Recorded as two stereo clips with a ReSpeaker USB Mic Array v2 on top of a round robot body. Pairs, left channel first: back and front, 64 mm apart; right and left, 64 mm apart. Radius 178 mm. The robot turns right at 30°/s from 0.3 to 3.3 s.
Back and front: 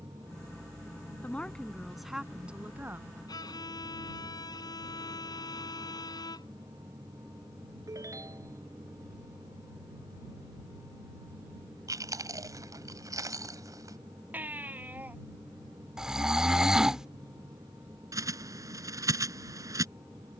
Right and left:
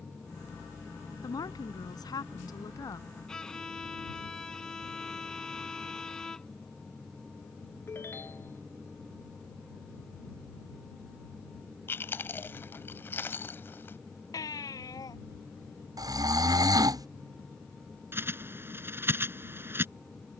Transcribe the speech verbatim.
The Marken girls happened to look up.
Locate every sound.
1.2 s a woman speaking: 110° right; by 3.1 s 55° right
3.3 s a violin: 170° right
7.9 s a ringtone: 35° right
11.9 s chewing: 35° right
14.3 s a baby crying: 65° right
16.0 s snoring: 80° left
18.1 s a bird: 35° left